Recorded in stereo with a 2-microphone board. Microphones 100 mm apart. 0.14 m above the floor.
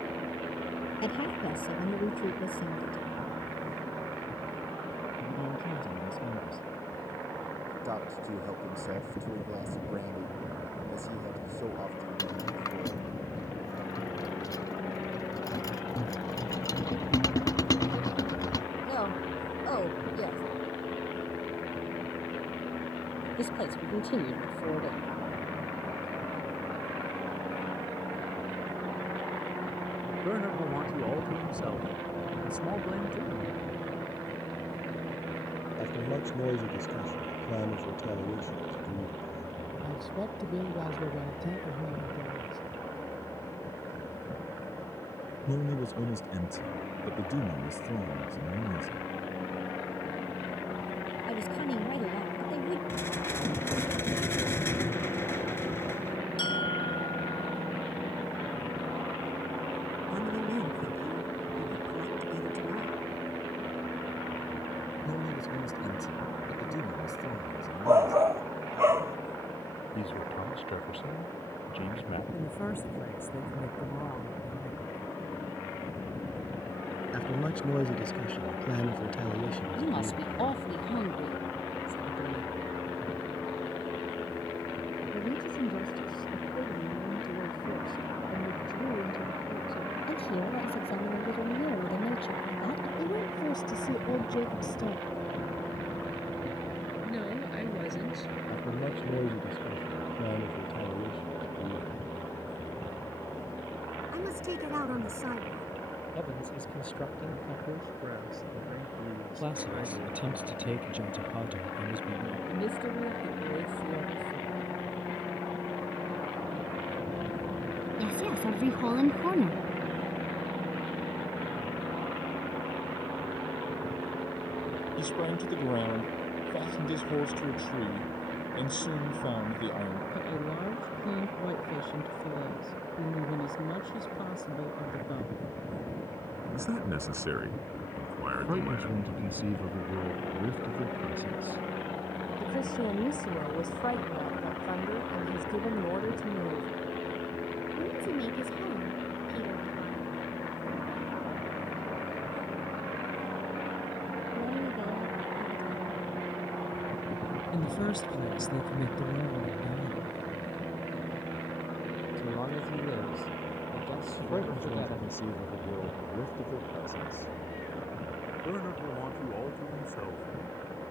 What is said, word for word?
At half past seven, the retreat was sounded. He began counting his members. Doctor Q helped himself to a glass of brandy, as he had so often done before. No. Oh, yes. This place will continue for four days. Bernard will want you all to himself. A small blame too. After much noisy discussion, the plan of retaliation was agreed upon. I expect to be in Glasgow by the tenth of May afterwards. Not only was almost empty, but the Duma was thronged and noisy. I was coming right along, but they wouldn't. These were Thomas Jefferson, James Madison. In the first place, they commit the wrong. After much noisy discussion, a plan of retaliation was You must be awfully hungry, said Bernard. The Regis and Justice accordingly went toward first, and withdrew into the council. And here let us examine a little nearer the nature of that. They went first to see old Jacob Stone. No, I wasn't. After much noisy discussion, a plan of retaliation was agreed. I must take it out on the sidewalk. Evans is constructing peppers, grass, and rank leaves. Placidus attempts to take Jantapata and is beaten. Mystery of the Great Seal. Yes, yes, every hole and corner. He sprang to the ground, fastened his horse to a tree, and soon found the iron. Cut a large, cleaned whitefish into fillets, removing as much as possible of the bone. Is that necessary? Inquired the man. Frightened to conceive of a world bereft of their presence. The Cristianissimo was frightened at that thunder and has given an order to move. Where does he make his home? Peter replied. In the first place, they commit the wrong of dying. So long as he lives, just frightened to conceive of a world bereft of their presence. Bernard will want you all to himself.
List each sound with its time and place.
1.0 s a woman speaking: 60° left (ahead or behind)
5.2 s a man speaking: 55° left (ahead or behind)
7.8 s a man speaking: 30° right (ahead or behind)
12.2 s a rattle: 35° left (ahead or behind)
18.9 s a woman speaking: 60° left (ahead or behind)
23.2 s a man speaking: 75° left (ahead or behind)
30.1 s a man speaking: 10° right (ahead or behind)
35.8 s a man speaking: 30° left (ahead or behind)
39.9 s a man speaking: centre (ahead or behind)
45.5 s a man speaking: 25° left (ahead or behind)
51.3 s a woman speaking: 60° left (ahead or behind)
52.9 s dishes clattering: 25° left (ahead or behind)
56.4 s a bell: 50° left (ahead or behind)
60.1 s a woman speaking: 25° right (ahead or behind)
65.0 s a man speaking: 35° left (ahead or behind)
67.8 s a shout: 30° right (ahead or behind)
69.9 s a man speaking: 80° left
72.3 s a woman speaking: 20° left (ahead or behind)
77.1 s a man speaking: 15° left (ahead or behind)
79.8 s a woman speaking: 70° left (ahead or behind)
85.1 s a woman speaking: 50° left (ahead or behind)
90.1 s a woman speaking: 70° left (ahead or behind)
93.0 s a woman speaking: 45° left (ahead or behind)
97.0 s a woman speaking: 5° right (ahead or behind)
98.5 s a man speaking: 60° left (ahead or behind)
104.1 s a woman speaking: 30° right (ahead or behind)
106.2 s a man speaking: 10° left (ahead or behind)
107.7 s a man speaking: 40° right (ahead or behind)
109.3 s a man speaking: 15° right (ahead or behind)
112.5 s a woman speaking: 55° left (ahead or behind)
118.0 s a woman speaking: 15° right (ahead or behind)
125.0 s a man speaking: 50° left (ahead or behind)
130.1 s a woman speaking: 50° left (ahead or behind)
136.5 s a man speaking: 30° right (ahead or behind)
138.2 s a man speaking: 20° right (ahead or behind)
142.4 s a woman speaking: 45° left (ahead or behind)
147.8 s a woman speaking: 50° left (ahead or behind)
154.3 s a woman speaking: 65° right (ahead or behind)
157.5 s a woman speaking: 50° left (ahead or behind)
162.2 s a man speaking: 30° left (ahead or behind)
164.1 s a man speaking: 20° left (ahead or behind)
168.2 s a man speaking: 20° left (ahead or behind)